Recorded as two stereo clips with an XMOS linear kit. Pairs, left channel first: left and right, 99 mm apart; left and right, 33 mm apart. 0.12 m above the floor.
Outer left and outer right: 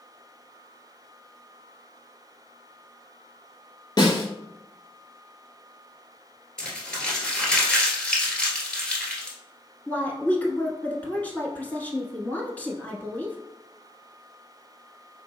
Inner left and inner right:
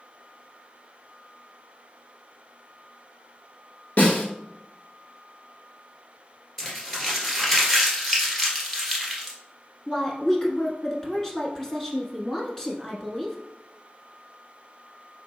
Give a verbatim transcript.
Why, we could work with a torchlight procession if we wanted to, I believe.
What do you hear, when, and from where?
4.0 s a snare drum: 45° left (ahead or behind), 1.3 m
6.6 s crumpling: 10° left (ahead or behind), 1.5 m
9.9 s a woman speaking: 15° left (ahead or behind), 1.1 m